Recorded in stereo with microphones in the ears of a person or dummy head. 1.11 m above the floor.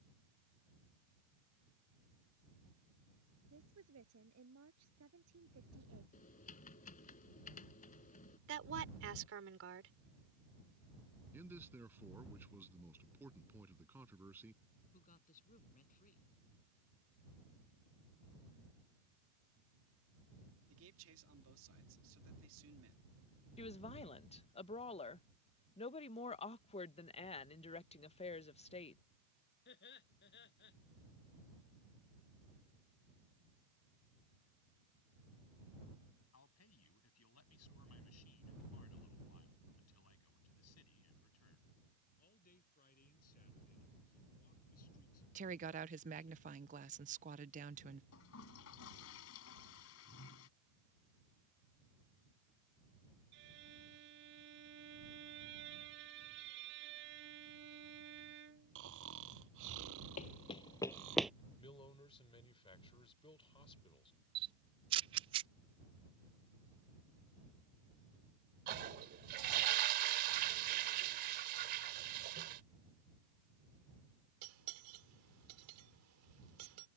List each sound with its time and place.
3.5 s a woman speaking: 85° right
6.1 s typing on a keyboard: 40° left (ahead or behind)
8.5 s a woman speaking: 75° right (ahead or behind)
11.3 s a man speaking: 10° right (ahead or behind)
14.9 s a woman speaking: 45° left (ahead or behind)
20.7 s a man speaking: 75° right (ahead or behind)
23.6 s a woman speaking: 30° left (ahead or behind)
29.6 s laughter: 60° left (ahead or behind)
36.3 s a man speaking: 85° left
42.2 s a man speaking: 45° left (ahead or behind)
45.4 s a woman speaking: 40° right (ahead or behind)
48.1 s a toilet flushing: 75° left (ahead or behind)
53.3 s a violin: 65° right (ahead or behind)
58.8 s snoring: 75° right (ahead or behind)
60.2 s running footsteps: 40° left (ahead or behind); by 61.3 s centre (ahead or behind)
61.6 s a man speaking: 30° left (ahead or behind)
64.3 s a camera shutter: 30° right (ahead or behind)
68.7 s a toilet flushing: 50° right (ahead or behind)
74.4 s cutlery clinking: 85° right